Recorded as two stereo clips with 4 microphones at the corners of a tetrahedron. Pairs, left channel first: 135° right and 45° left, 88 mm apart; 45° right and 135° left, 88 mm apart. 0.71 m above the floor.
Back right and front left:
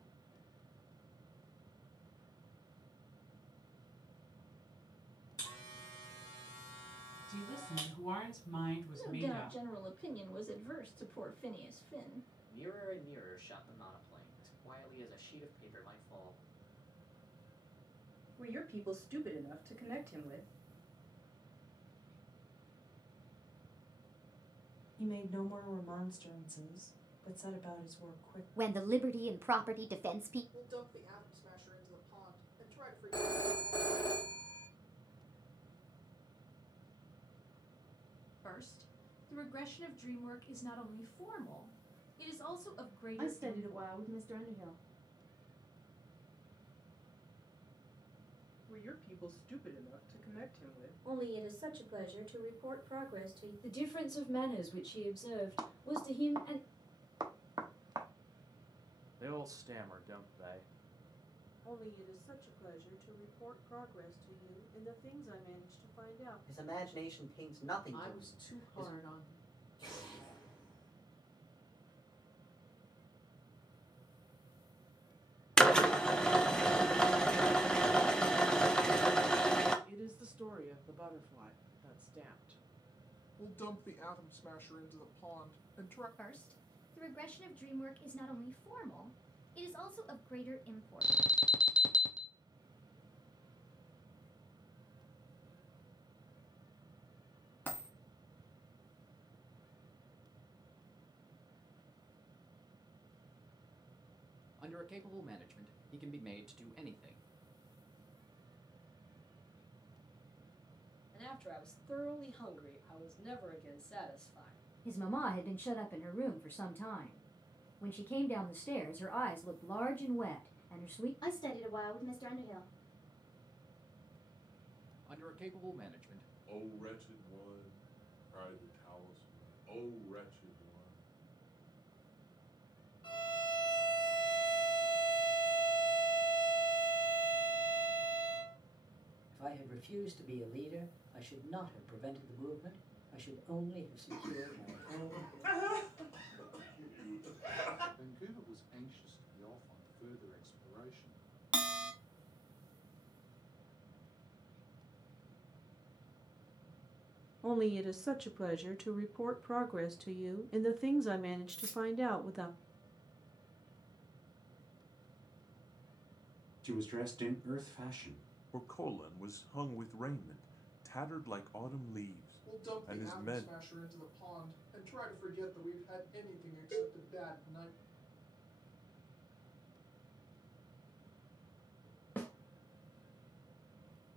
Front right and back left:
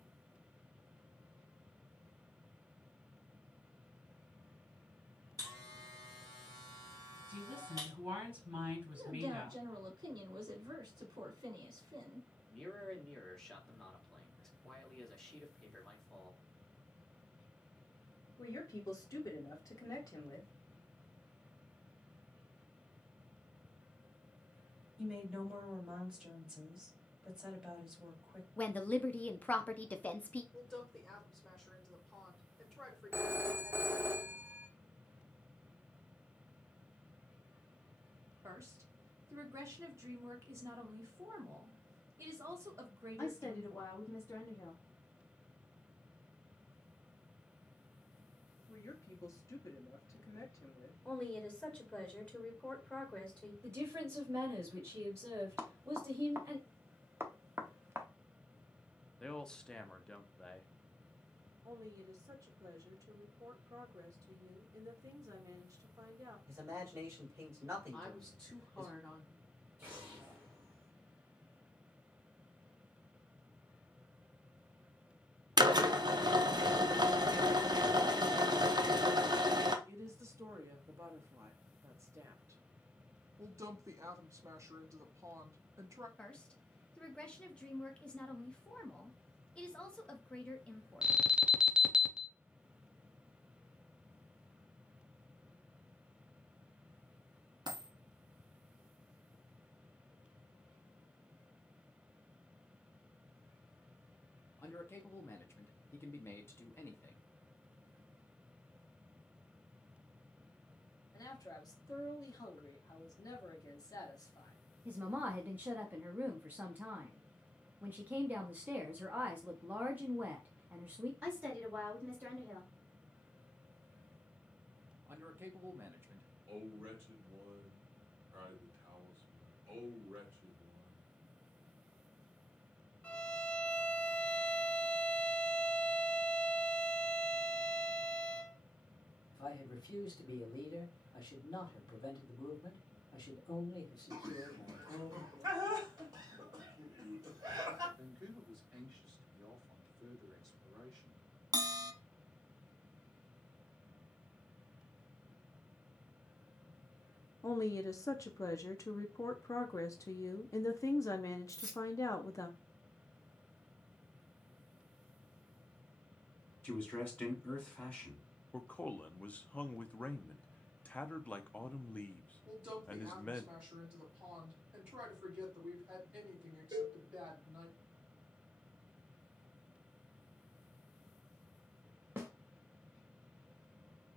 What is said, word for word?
Do you listen? Warren's mind was no made doubt up. General opinion was adverse to poor Phineas Finn. Nearer and nearer shot the monoplane, as quietly as a sheet of paper might fall. Were your people stupid enough to connect him with? He made no more remonstrances, but set about his work quickly. When the Liberty and Property Defense people... We'll dump the Atom Smasher into the pond and try to free him. First, the regression of dream work is not only formal, it is also of greatest... I studied a while with Mister Underhill. Were your people stupid enough to connect him with? Only it is such a pleasure to report progress to you. The difference of manners which he observed was to him an... They all stammer, don't they? Only it is such a pleasure to report progress to you in the things I managed to find out. His imagination paints nothing to I was too hard on... Story of the butterfly that's stamped. We'll dump the Atom Smasher into the pond and try... First, the regression of dream work is not only formal, it is also of greater import. Under a capable management, he can be made to do anything. And after I was thoroughly hungry, I was never again satisfied. His mamma had been shut up in her room for some time. When she came down the stairs, her eyes looked large and wet, and her sweet... I studied a while with Mister Underhill. Under a capable management... Oh, wretched one, cried the talisman. Oh, wretched If I had refused to be a leader, I should not have prevented the movement. I should only have secured my own... Vancouver was anxious to be off on further exploration. Only it is such a pleasure to report progress to you in the things I managed to find out without... She was dressed in Earth fashion. Her colon was hung with raiment, tattered like autumn leaves. We'll dump the Atom men... Smasher into the pond and try to forget that we've had anything except a bad night.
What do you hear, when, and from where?
5.4 s a buzzer: straight behind, 3 m
7.3 s a woman speaking: 160° right, 4 m
8.9 s a woman speaking: 160° left, 3 m
12.5 s a man speaking: 130° right, 1.6 m
18.4 s a woman speaking: 10° right, 1.7 m
25.0 s a woman speaking: 150° right, 2.5 m
28.6 s a woman speaking: 5° left, 0.6 m
30.5 s a woman speaking: 35° left, 1.7 m
33.1 s a phone ringing: 165° right, 0.8 m
38.4 s a woman speaking: straight behind, 1.5 m
43.2 s a woman speaking: 5° right, 0.9 m
48.7 s a woman speaking: 65° right, 1.3 m
51.0 s a woman speaking: 30° left, 2 m
53.6 s a woman speaking: 170° right, 2.5 m
55.6 s knocking: 75° left, 0.8 m
59.2 s a man speaking: 30° left, 0.7 m
61.6 s a woman speaking: 175° left, 1.7 m
66.5 s a man speaking: 175° right, 3.5 m
67.9 s a woman speaking: 130° right, 1.2 m
69.8 s an explosion: 165° right, 3.5 m
75.6 s a drill: 145° left, 0.7 m
79.8 s a woman speaking: 110° left, 1.0 m
83.4 s a woman speaking: 170° left, 0.9 m
86.2 s a woman speaking: 95° right, 0.9 m
91.0 s an alarm: 150° right, 0.5 m
97.7 s a dropped coin: 160° left, 1.5 m
104.6 s a man speaking: 35° right, 0.7 m
111.1 s a man speaking: 55° right, 1.4 m
114.8 s a woman speaking: straight behind, 0.7 m
121.2 s a woman speaking: 160° right, 2 m
125.1 s a man speaking: 110° left, 0.8 m
126.5 s a man speaking: 170° right, 3.5 m
133.0 s a violin: 125° right, 1.3 m
139.3 s a man speaking: 35° right, 2 m
144.1 s laughter: 175° left, 3.5 m
148.0 s a man speaking: 175° right, 3.5 m
151.5 s a bell: 120° left, 0.8 m
157.4 s a woman speaking: 35° right, 0.7 m
161.5 s keys jangling: 165° left, 3 m
166.6 s a man speaking: 20° left, 2.5 m
168.5 s a man speaking: 105° right, 0.6 m
172.4 s a woman speaking: 165° right, 4 m
176.7 s a cowbell: 165° left, 1.0 m
182.2 s a snare drum: 175° left, 1.0 m